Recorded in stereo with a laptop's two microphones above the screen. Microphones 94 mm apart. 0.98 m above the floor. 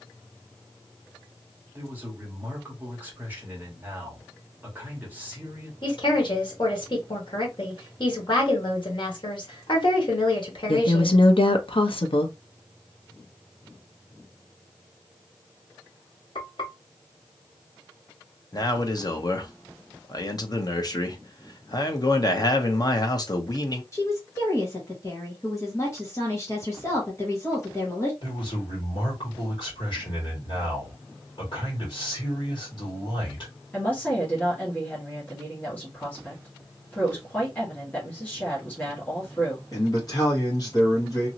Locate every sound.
1.8 s a man speaking: 20° right (ahead or behind), 1.2 m
5.8 s a woman speaking: 55° left (ahead or behind), 1.5 m
10.7 s a woman speaking: 70° left (ahead or behind), 0.7 m
16.4 s frying: 65° left (ahead or behind), 1.4 m
18.5 s a man speaking: 45° left (ahead or behind), 0.7 m
23.9 s a woman speaking: 30° left (ahead or behind), 1.1 m
28.2 s a man speaking: 55° left (ahead or behind), 2.0 m
33.7 s a woman speaking: 15° left (ahead or behind), 1.6 m
39.7 s a man speaking: 40° left (ahead or behind), 1.5 m